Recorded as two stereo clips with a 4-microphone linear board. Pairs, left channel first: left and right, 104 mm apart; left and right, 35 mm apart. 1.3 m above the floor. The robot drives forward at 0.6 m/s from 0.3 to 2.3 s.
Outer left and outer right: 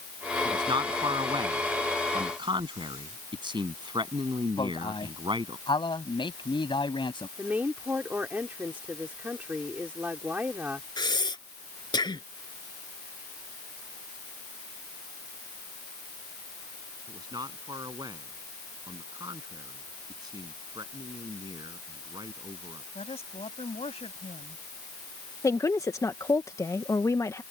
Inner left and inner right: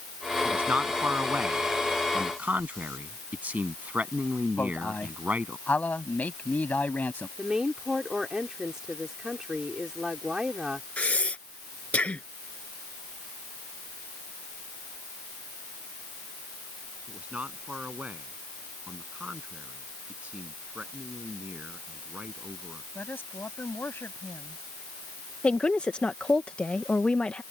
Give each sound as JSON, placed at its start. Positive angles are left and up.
{"t": 0.5, "sound": "a man speaking", "side_deg": -45}
{"t": 4.6, "sound": "a man speaking", "side_deg": 50}
{"t": 7.4, "sound": "a woman speaking", "side_deg": -15}
{"t": 11.0, "sound": "breathing", "side_deg": 45}
{"t": 17.1, "sound": "a man speaking", "side_deg": -40}
{"t": 22.9, "sound": "a woman speaking", "side_deg": 75}
{"t": 25.4, "sound": "a woman speaking", "side_deg": 30}